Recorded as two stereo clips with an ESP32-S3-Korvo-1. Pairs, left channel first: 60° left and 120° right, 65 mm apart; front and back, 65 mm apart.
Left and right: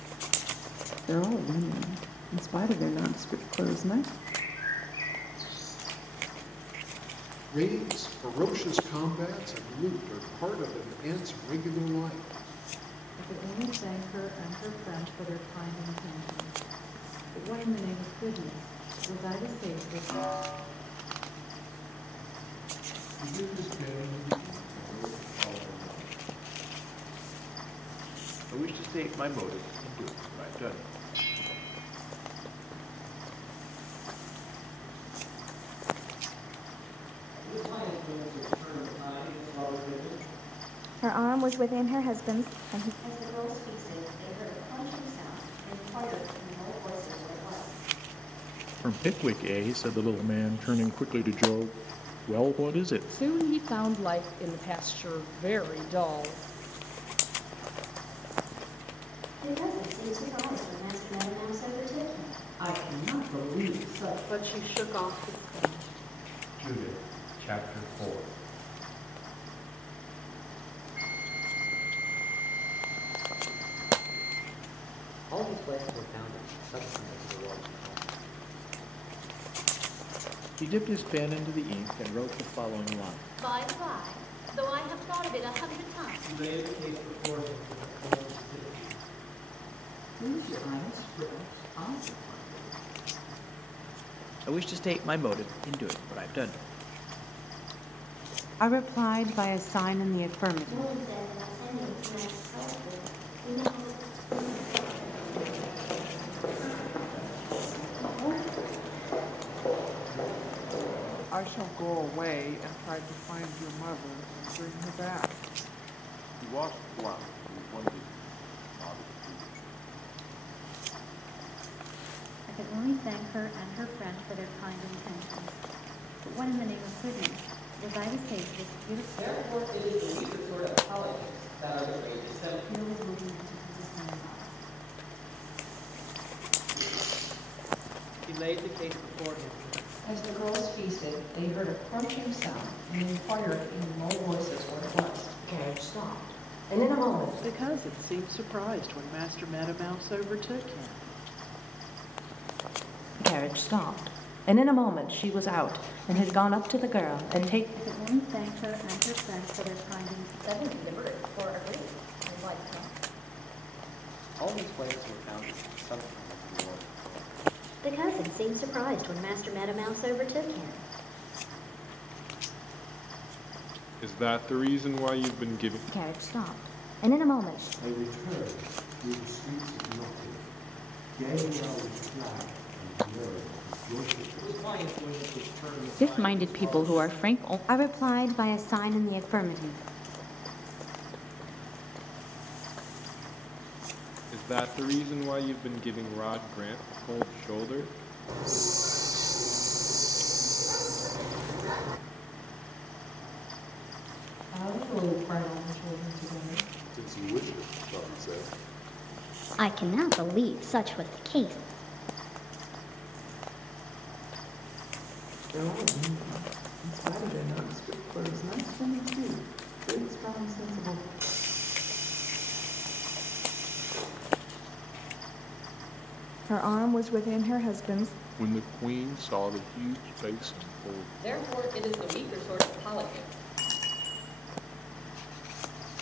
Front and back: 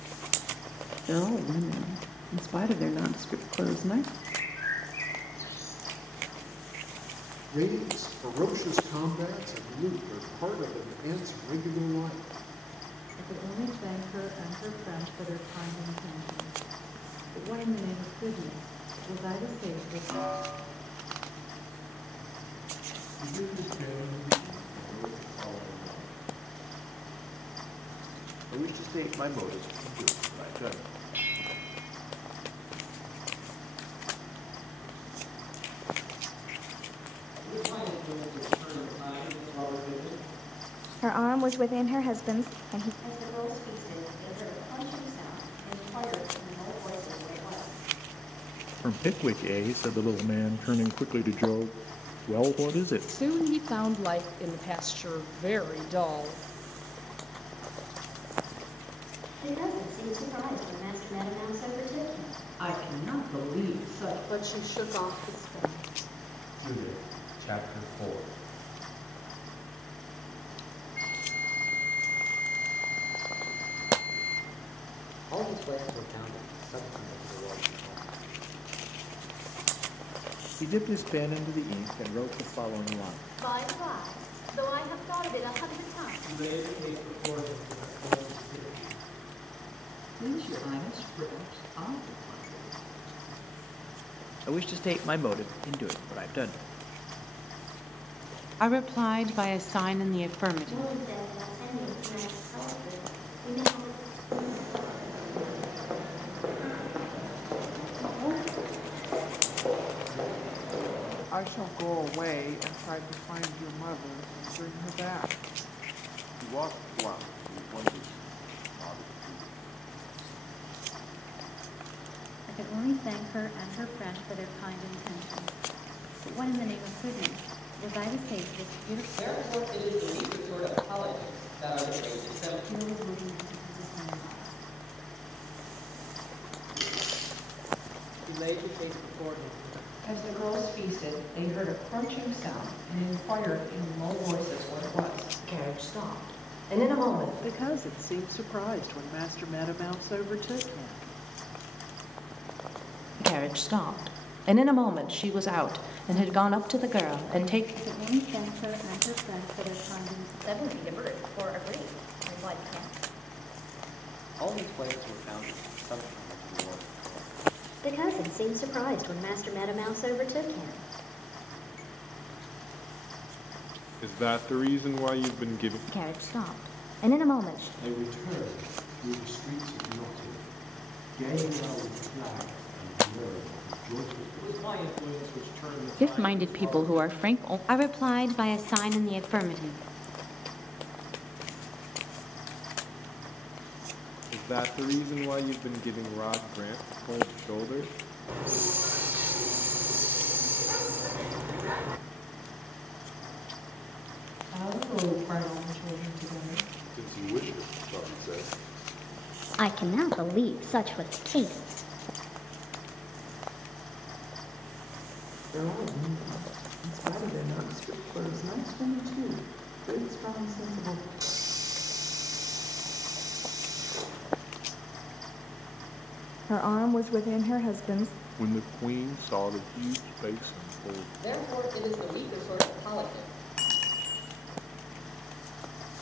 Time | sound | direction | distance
1.1 | a woman speaking | 70° left | 0.8 m
4.2 | a bird | 45° left | 1.9 m
7.5 | a man speaking | 145° left | 2.5 m
13.2 | a woman speaking | 110° left | 2 m
20.1 | a snare drum | 120° left | 5.5 m
23.2 | a man speaking | 55° left | 4.5 m
28.5 | a man speaking | straight behind | 1.9 m
31.1 | a bell | 120° right | 1.7 m
37.4 | a man speaking | 115° right | 8.5 m
41.0 | a woman speaking | 100° right | 0.7 m
43.0 | a woman speaking | 65° right | 7 m
48.8 | a man speaking | 15° right | 0.6 m
53.1 | a woman speaking | 65° left | 0.8 m
59.4 | a woman speaking | 110° right | 7.5 m
62.6 | a woman speaking | 100° right | 9 m
64.3 | a woman speaking | straight ahead | 2.5 m
66.6 | a man speaking | 5° right | 5 m
71.0 | a flute | 60° right | 0.7 m
75.3 | a man speaking | 20° left | 2.0 m
80.6 | a man speaking | 5° left | 1.0 m
83.4 | a woman speaking | 50° right | 2.5 m
86.2 | a man speaking | 55° right | 9.5 m
90.2 | a man speaking | 100° left | 8.5 m
94.5 | a man speaking | 40° right | 0.6 m
98.6 | a woman speaking | 95° left | 0.7 m
100.7 | a woman speaking | 110° right | 9 m
104.3 | footsteps | 135° left | 3 m
111.3 | a woman speaking | 25° left | 1.2 m
116.4 | a man speaking | 25° left | 1.3 m
122.5 | a woman speaking | 70° right | 1.7 m
129.1 | a man speaking | 80° right | 5.5 m
132.6 | a woman speaking | 50° left | 7.5 m
136.8 | cutlery clinking | 85° right | 5.5 m
138.3 | a man speaking | straight behind | 2.5 m
140.1 | a woman speaking | 65° left | 6 m
145.4 | a woman speaking | 75° left | 3 m
147.4 | a woman speaking | 55° right | 1.4 m
153.2 | a woman speaking | 110° left | 1.3 m
157.8 | a woman speaking | 170° right | 1.5 m
160.4 | a woman speaking | 120° right | 3 m
164.4 | a man speaking | 50° left | 1.6 m
167.8 | a woman speaking | 60° right | 2 m
174.0 | a man speaking | 5° left | 0.7 m
175.9 | a woman speaking | 40° left | 0.7 m
177.8 | a man speaking | 80° right | 5.5 m
184.3 | a man speaking | 60° left | 5 m
186.0 | a woman speaking | 120° left | 0.7 m
187.7 | a woman speaking | 75° left | 0.7 m
194.3 | a man speaking | 5° right | 0.7 m
198.3 | a hiss | 120° right | 0.6 m
204.5 | a woman speaking | 95° left | 5 m
206.9 | a man speaking | 65° left | 1.7 m
209.6 | a woman speaking | 20° right | 0.9 m
215.5 | a woman speaking | 135° right | 3 m
221.1 | a hiss | 165° right | 2.0 m
226.5 | a woman speaking | 35° right | 0.6 m
228.4 | a man speaking | 45° right | 0.6 m
231.2 | a man speaking | 15° right | 3.5 m
233.6 | a bicycle bell | 70° left | 4 m